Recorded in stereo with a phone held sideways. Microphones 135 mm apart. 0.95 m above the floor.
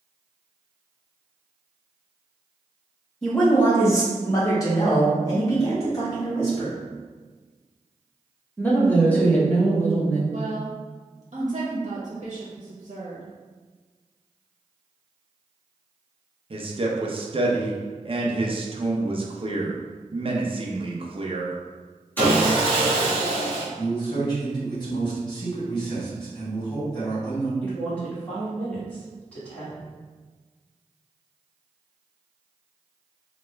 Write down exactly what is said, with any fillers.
He wouldn't want his mother to know, and he began to talk in a whisper. None of those who yet know little Nicky. His step was steady, and his tone was clear, menacingly clear. It wanted five minutes to tell.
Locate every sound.
3.2 s a woman speaking: 5° left (ahead or behind), 0.7 m; by 6.8 s 25° left (ahead or behind), 2.5 m
8.6 s a woman speaking: 10° left (ahead or behind), 1.0 m
10.3 s a woman speaking: 55° right (ahead or behind), 1.0 m
16.5 s a man speaking: 45° right (ahead or behind), 0.6 m
22.2 s sawing: 15° left (ahead or behind), 1.5 m
23.8 s a man speaking: 30° left (ahead or behind), 1.6 m
27.6 s a woman speaking: 10° left (ahead or behind), 1.6 m